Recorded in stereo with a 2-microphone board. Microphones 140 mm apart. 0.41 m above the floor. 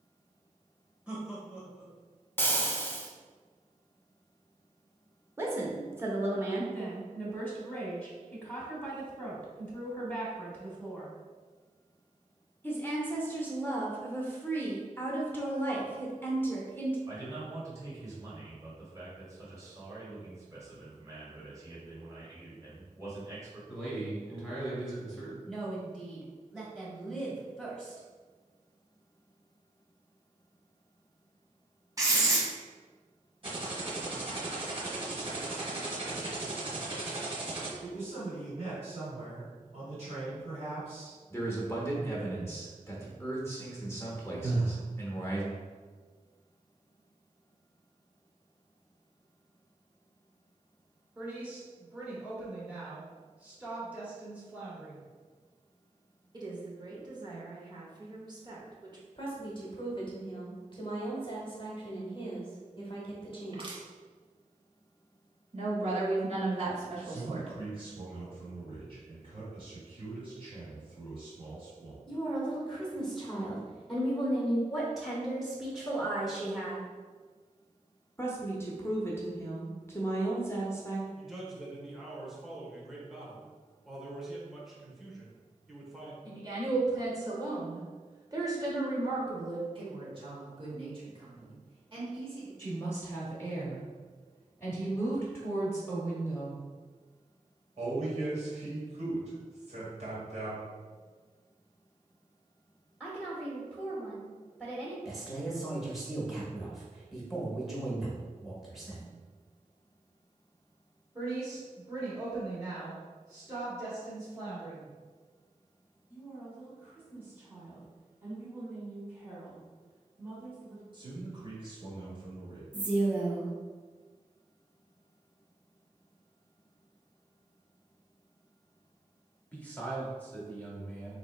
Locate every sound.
1.1 s laughter: 10° right (ahead or behind), 1.4 m
2.4 s frying: 15° left (ahead or behind), 0.6 m
5.4 s a woman speaking: 20° right (ahead or behind), 0.8 m
6.7 s a woman speaking: 10° left (ahead or behind), 1.1 m
12.6 s a woman speaking: 15° left (ahead or behind), 0.8 m
17.1 s a man speaking: 25° right (ahead or behind), 1.8 m
23.7 s a man speaking: centre (ahead or behind), 1.7 m
25.4 s a woman speaking: 5° right (ahead or behind), 1.1 m
32.0 s writing: 25° right (ahead or behind), 0.9 m
33.4 s typing on a keyboard: 40° right (ahead or behind), 1.3 m
37.8 s a man speaking: 55° right (ahead or behind), 2.0 m
41.3 s a man speaking: 20° left (ahead or behind), 0.8 m
44.4 s breathing: 40° right (ahead or behind), 1.3 m
51.1 s a woman speaking: 10° right (ahead or behind), 1.3 m
56.3 s a woman speaking: 30° right (ahead or behind), 0.9 m
59.2 s a woman speaking: 40° left (ahead or behind), 1.1 m
63.5 s crushing: 40° right (ahead or behind), 1.0 m
65.5 s a woman speaking: 55° right (ahead or behind), 1.4 m
67.0 s a man speaking: 50° right (ahead or behind), 1.8 m
72.1 s a woman speaking: 5° left (ahead or behind), 1.1 m
74.7 s a woman speaking: centre (ahead or behind), 1.2 m
78.2 s a woman speaking: 20° left (ahead or behind), 0.9 m
81.2 s a man speaking: centre (ahead or behind), 1.0 m
86.2 s a woman speaking: 25° right (ahead or behind), 1.2 m
89.8 s a woman speaking: 40° right (ahead or behind), 1.6 m
92.6 s a woman speaking: 15° left (ahead or behind), 1.0 m
97.8 s a man speaking: 55° right (ahead or behind), 1.9 m
103.0 s a woman speaking: 10° right (ahead or behind), 1.3 m
105.0 s a man speaking: centre (ahead or behind), 1.4 m
111.2 s a woman speaking: 20° right (ahead or behind), 1.5 m
116.1 s a woman speaking: 15° right (ahead or behind), 1.6 m
120.9 s a man speaking: 35° right (ahead or behind), 1.4 m
122.7 s a woman speaking: 10° right (ahead or behind), 0.8 m
129.5 s a man speaking: 10° left (ahead or behind), 1.1 m